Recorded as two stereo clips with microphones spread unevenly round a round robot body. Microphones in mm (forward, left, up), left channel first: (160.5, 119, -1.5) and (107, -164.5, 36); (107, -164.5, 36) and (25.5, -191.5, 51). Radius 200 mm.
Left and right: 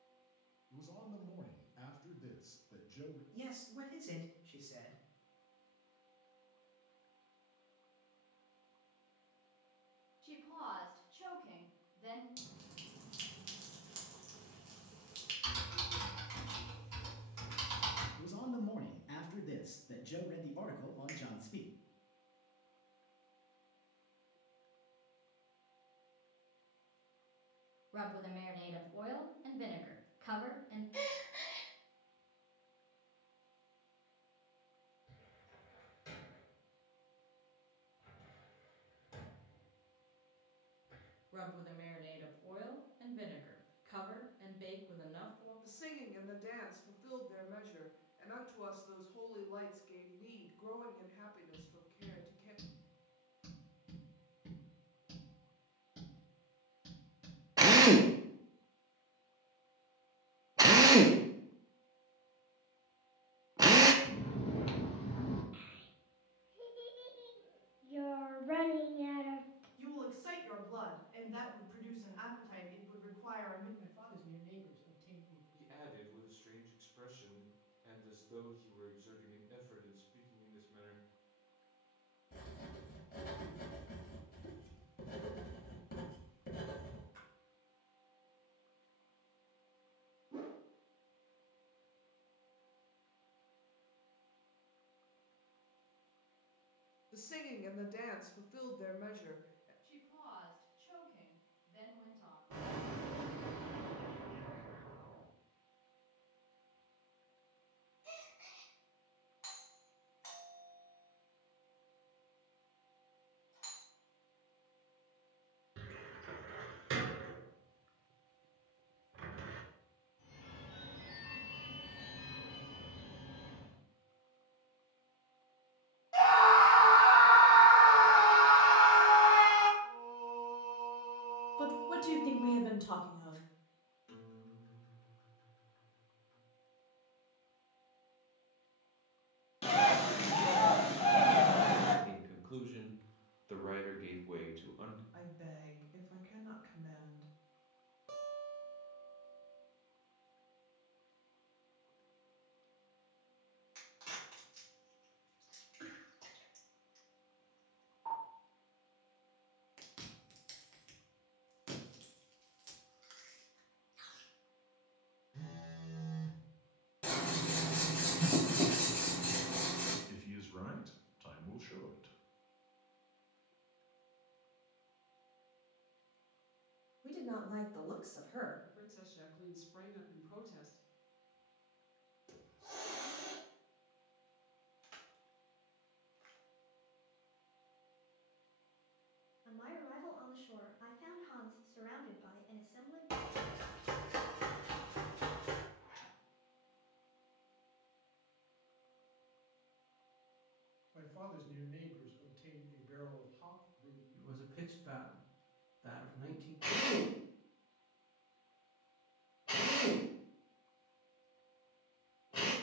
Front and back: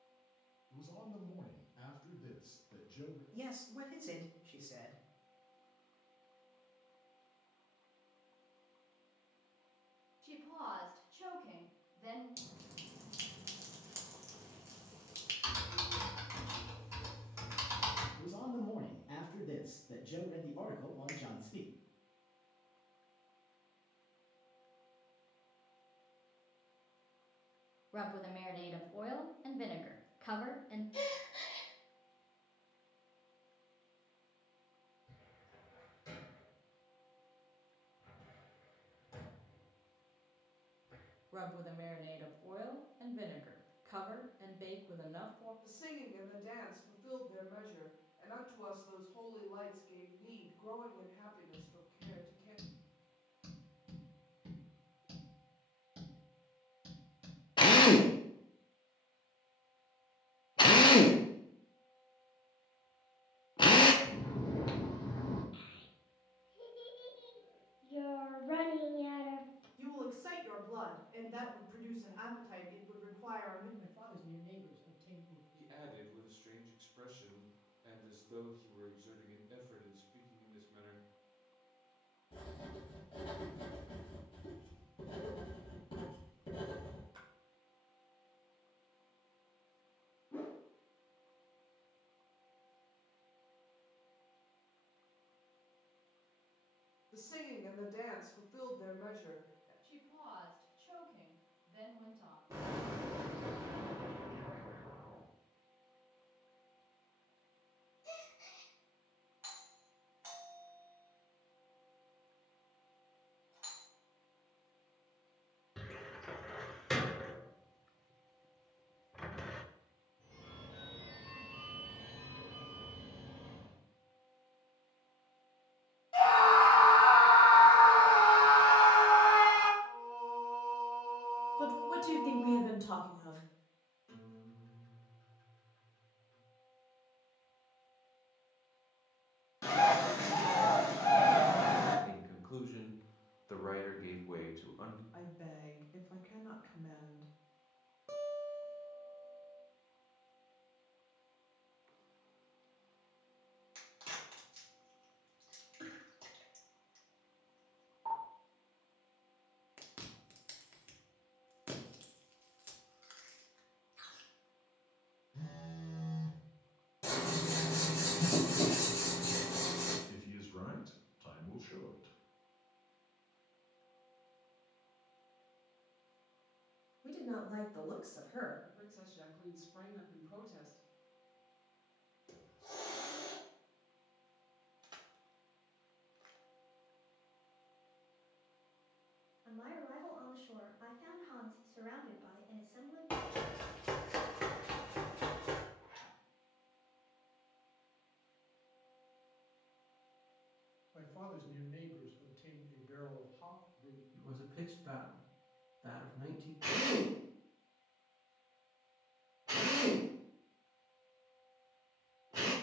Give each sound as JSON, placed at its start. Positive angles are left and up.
{"t": 0.7, "sound": "a man speaking", "azimuth_deg": 5, "distance_m": 1.0}
{"t": 3.3, "sound": "a man speaking", "azimuth_deg": -90, "distance_m": 1.9}
{"t": 10.2, "sound": "a woman speaking", "azimuth_deg": -170, "distance_m": 0.8}
{"t": 12.4, "sound": "dripping", "azimuth_deg": -100, "distance_m": 1.1}
{"t": 15.4, "sound": "typing on a keyboard", "azimuth_deg": -100, "distance_m": 1.6}
{"t": 18.2, "sound": "a man speaking", "azimuth_deg": 25, "distance_m": 0.9}
{"t": 21.1, "sound": "a finger snap", "azimuth_deg": -125, "distance_m": 0.8}
{"t": 27.9, "sound": "a woman speaking", "azimuth_deg": -60, "distance_m": 0.9}
{"t": 30.9, "sound": "a gasp", "azimuth_deg": -5, "distance_m": 1.0}
{"t": 35.1, "sound": "a cupboard door", "azimuth_deg": 10, "distance_m": 1.4}
{"t": 41.3, "sound": "a woman speaking", "azimuth_deg": -125, "distance_m": 0.8}
{"t": 45.6, "sound": "a woman speaking", "azimuth_deg": 35, "distance_m": 1.0}
{"t": 51.5, "sound": "tapping", "azimuth_deg": -175, "distance_m": 1.5}
{"t": 57.6, "sound": "a drill", "azimuth_deg": -25, "distance_m": 0.6}
{"t": 64.0, "sound": "snoring", "azimuth_deg": 20, "distance_m": 0.8}
{"t": 65.5, "sound": "a child speaking", "azimuth_deg": -15, "distance_m": 1.0}
{"t": 69.8, "sound": "a woman speaking", "azimuth_deg": -110, "distance_m": 2.0}
{"t": 73.8, "sound": "a woman speaking", "azimuth_deg": -140, "distance_m": 1.9}
{"t": 75.5, "sound": "a man speaking", "azimuth_deg": 175, "distance_m": 0.7}
{"t": 82.3, "sound": "writing", "azimuth_deg": 20, "distance_m": 1.0}
{"t": 87.1, "sound": "a splash", "azimuth_deg": -160, "distance_m": 0.6}
{"t": 90.3, "sound": "a whoosh", "azimuth_deg": -50, "distance_m": 0.5}
{"t": 97.1, "sound": "a woman speaking", "azimuth_deg": 35, "distance_m": 0.6}
{"t": 99.8, "sound": "a woman speaking", "azimuth_deg": -140, "distance_m": 1.8}
{"t": 102.5, "sound": "an explosion", "azimuth_deg": -110, "distance_m": 1.7}
{"t": 108.0, "sound": "a gasp", "azimuth_deg": -15, "distance_m": 1.3}
{"t": 109.4, "sound": "a doorbell", "azimuth_deg": 140, "distance_m": 1.1}
{"t": 115.8, "sound": "a cupboard door", "azimuth_deg": -60, "distance_m": 0.5}
{"t": 120.2, "sound": "a phone ringing", "azimuth_deg": 95, "distance_m": 0.5}
{"t": 126.1, "sound": "a scream", "azimuth_deg": 5, "distance_m": 1.4}
{"t": 129.8, "sound": "singing", "azimuth_deg": -175, "distance_m": 1.3}
{"t": 131.6, "sound": "a woman speaking", "azimuth_deg": 15, "distance_m": 1.0}
{"t": 134.1, "sound": "a guitar", "azimuth_deg": 50, "distance_m": 1.1}
{"t": 139.6, "sound": "a bird", "azimuth_deg": 25, "distance_m": 0.5}
{"t": 142.1, "sound": "a man speaking", "azimuth_deg": -30, "distance_m": 1.0}
{"t": 145.1, "sound": "a woman speaking", "azimuth_deg": -45, "distance_m": 1.4}
{"t": 148.1, "sound": "a guitar", "azimuth_deg": -95, "distance_m": 0.7}
{"t": 153.8, "sound": "a crack", "azimuth_deg": -150, "distance_m": 1.4}
{"t": 159.8, "sound": "chewing", "azimuth_deg": -95, "distance_m": 1.0}
{"t": 165.3, "sound": "a phone buzzing", "azimuth_deg": -10, "distance_m": 1.2}
{"t": 167.0, "sound": "scissors", "azimuth_deg": -15, "distance_m": 0.8}
{"t": 170.1, "sound": "a man speaking", "azimuth_deg": -10, "distance_m": 1.4}
{"t": 177.0, "sound": "a woman speaking", "azimuth_deg": -15, "distance_m": 1.6}
{"t": 178.6, "sound": "a woman speaking", "azimuth_deg": 70, "distance_m": 1.0}
{"t": 182.3, "sound": "a hiss", "azimuth_deg": -20, "distance_m": 1.4}
{"t": 184.8, "sound": "crushing", "azimuth_deg": -115, "distance_m": 0.7}
{"t": 189.4, "sound": "a woman speaking", "azimuth_deg": 130, "distance_m": 0.9}
{"t": 193.1, "sound": "running footsteps", "azimuth_deg": -60, "distance_m": 1.4}
{"t": 195.8, "sound": "a zipper", "azimuth_deg": 170, "distance_m": 0.9}
{"t": 200.9, "sound": "a woman speaking", "azimuth_deg": -40, "distance_m": 1.7}
{"t": 204.1, "sound": "a man speaking", "azimuth_deg": -130, "distance_m": 1.7}
{"t": 206.6, "sound": "a drill", "azimuth_deg": 145, "distance_m": 0.6}